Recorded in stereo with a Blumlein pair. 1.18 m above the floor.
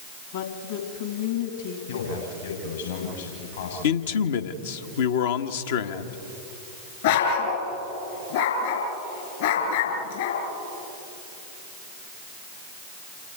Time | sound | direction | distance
0.3 | a woman speaking | 55° left | 3 m
1.9 | a man speaking | 70° left | 8 m
3.8 | a man speaking | 55° left | 1.2 m
7.0 | a dog barking | 55° left | 4 m